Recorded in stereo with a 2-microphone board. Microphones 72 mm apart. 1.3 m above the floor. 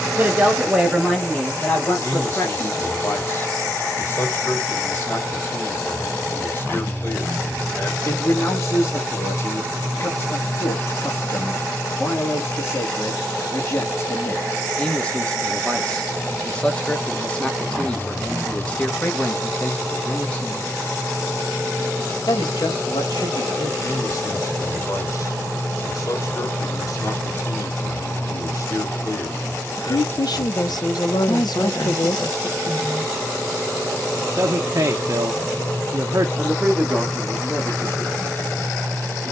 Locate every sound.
0.2 s a woman speaking: 30° right (ahead or behind), 1.3 m; by 3.0 s 50° left (ahead or behind), 1.4 m
2.0 s a man speaking: 30° left (ahead or behind), 3 m
8.1 s a man speaking: 35° left (ahead or behind), 2 m
14.8 s a man speaking: 20° left (ahead or behind), 1.0 m
19.0 s a man speaking: 20° left (ahead or behind), 1.5 m
22.3 s a man speaking: 75° left (ahead or behind), 1.6 m
23.8 s a man speaking: 55° left (ahead or behind), 3 m
29.8 s a woman speaking: 65° left (ahead or behind), 0.5 m
31.3 s a woman speaking: 65° left (ahead or behind), 1.3 m
34.3 s a man speaking: 40° right (ahead or behind), 0.6 m
36.4 s a man speaking: 10° right (ahead or behind), 1.5 m